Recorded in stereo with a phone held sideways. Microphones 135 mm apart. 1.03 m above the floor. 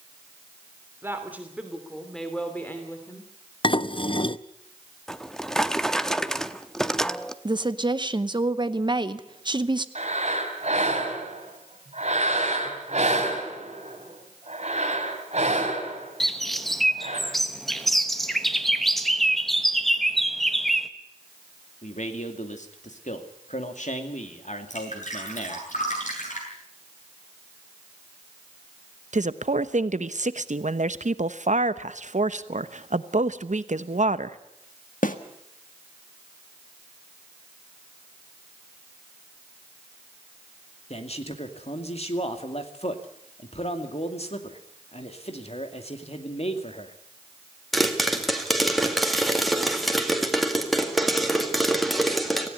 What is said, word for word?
That which is biblical may well be Anglican. The suggestions already made should be... St- We radioed the list to Skill. Colonel Shang Li, our intelligence man there. "'Tis a poor thing to be sixty when there's people far past fourscore, a boast weak as water." Then she took her clumsy shoe off her left foot and put on the golden slipper, and it fitted her as if it had been made for her.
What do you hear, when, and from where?
1.0 s a woman speaking: 15° right (ahead or behind), 3 m; by 3.3 s 25° left (ahead or behind), 3 m
3.6 s dishes clattering: 40° left (ahead or behind), 0.5 m
5.1 s a drawer: 5° left (ahead or behind), 0.8 m
7.5 s a woman speaking: 35° right (ahead or behind), 0.8 m
9.9 s breathing: 55° right (ahead or behind), 3.5 m
16.2 s a bird: centre (ahead or behind), 1.2 m
21.8 s a man speaking: 65° left (ahead or behind), 2.5 m
24.7 s dripping: 65° left (ahead or behind), 8.5 m
29.1 s a woman speaking: 65° right (ahead or behind), 1.0 m
35.0 s a snare drum: 80° left, 1.3 m
40.9 s a man speaking: 50° left (ahead or behind), 2.5 m
47.7 s a pop: centre (ahead or behind), 2 m